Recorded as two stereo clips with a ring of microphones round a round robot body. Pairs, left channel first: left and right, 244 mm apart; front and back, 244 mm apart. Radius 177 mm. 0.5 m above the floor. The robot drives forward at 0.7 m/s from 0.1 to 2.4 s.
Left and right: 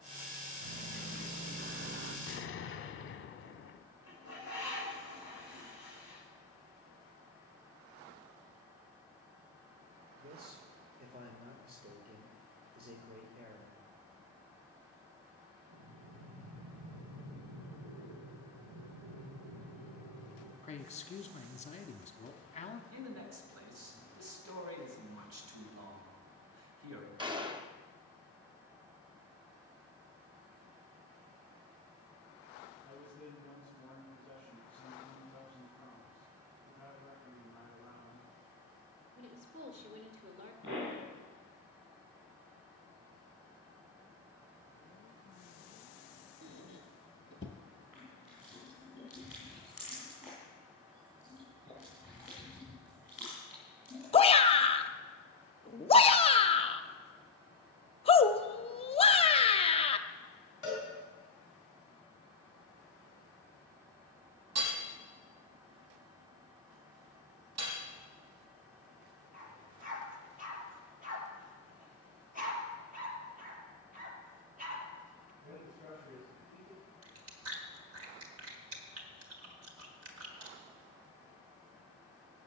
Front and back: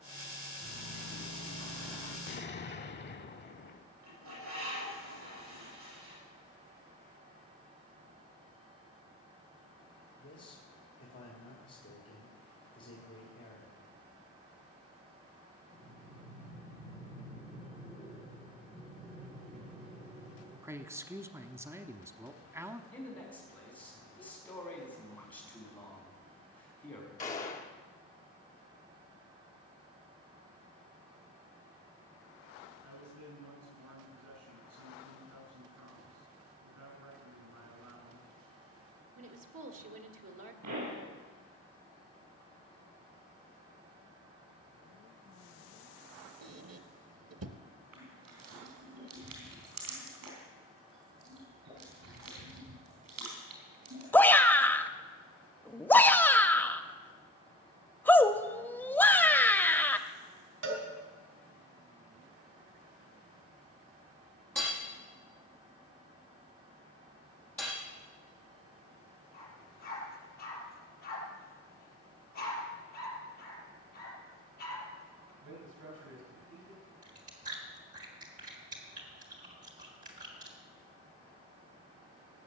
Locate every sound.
0.6 s a microwave: 40° right, 2 m; by 2.2 s 65° right, 1.6 m
2.3 s an explosion: 45° left, 0.9 m; by 3.9 s 50° left, 0.8 m
4.0 s a bird: 160° right, 8 m
10.2 s a man speaking: 40° right, 1.9 m
15.7 s breathing: 80° right, 5.5 m
20.6 s a man speaking: 110° left, 1.1 m
22.9 s a man speaking: 75° right, 3.5 m
27.2 s a gunshot: 30° right, 1.2 m
32.8 s a man speaking: 175° right, 6 m
39.1 s a woman speaking: 155° right, 1.4 m
40.6 s a pop: 170° right, 8.5 m
46.4 s a squeak: 160° left, 0.9 m
47.9 s crushing: 175° right, 4 m
54.1 s a shout: 70° left, 0.9 m
60.6 s a cowbell: 165° right, 3 m
64.5 s hammering: 85° right, 5 m
69.3 s a dog barking: 35° right, 4.5 m
75.4 s a man speaking: 165° right, 4.5 m
77.0 s chewing: 120° right, 1.6 m